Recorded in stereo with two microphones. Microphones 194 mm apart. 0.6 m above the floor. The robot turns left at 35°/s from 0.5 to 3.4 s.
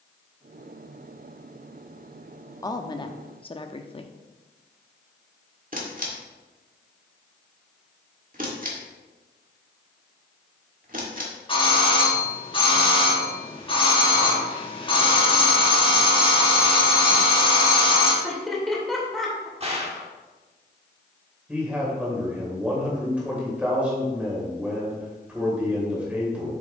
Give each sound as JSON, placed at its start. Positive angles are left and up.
{"t": 2.6, "sound": "a woman speaking", "side_deg": 20, "distance_m": 0.6}
{"t": 5.7, "sound": "a camera shutter", "side_deg": -50, "distance_m": 1.7}
{"t": 11.5, "sound": "a doorbell", "side_deg": 30, "distance_m": 1.2}
{"t": 18.2, "sound": "laughter", "side_deg": 0, "distance_m": 2.5}
{"t": 19.6, "sound": "a gunshot", "side_deg": -35, "distance_m": 1.5}
{"t": 21.5, "sound": "a man speaking", "side_deg": -5, "distance_m": 3.0}